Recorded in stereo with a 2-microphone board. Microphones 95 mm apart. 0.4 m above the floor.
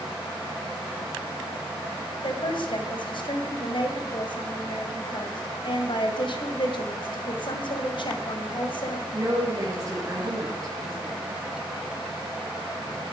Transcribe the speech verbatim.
The first step is to strengthen the labor force in American health and by additional vigilance to put some sort of check on the wholesale. No nasty argument.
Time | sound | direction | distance
2.2 | a woman speaking | 60° left (ahead or behind) | 2.5 m
9.1 | a woman speaking | 35° right (ahead or behind) | 7 m